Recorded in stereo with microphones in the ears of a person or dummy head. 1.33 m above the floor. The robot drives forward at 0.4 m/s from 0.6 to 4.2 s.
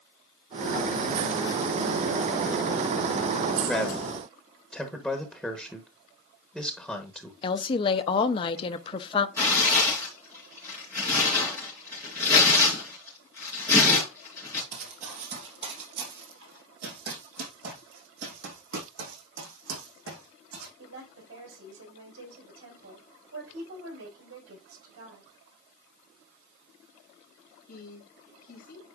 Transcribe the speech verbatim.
Gravity, tempered by the parachute, is kind to... Elsie lay all night in a profound... People were making their gifts to God. E P C?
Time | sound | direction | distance
3.7 | a man speaking | 5° right (ahead or behind) | 1.3 m
7.4 | a woman speaking | 30° left (ahead or behind) | 0.7 m
9.4 | tearing paper | 20° left (ahead or behind) | 3 m
14.7 | running footsteps | 45° right (ahead or behind) | 1.8 m
20.8 | a woman speaking | 85° right | 6 m
27.7 | a woman speaking | 50° left (ahead or behind) | 2 m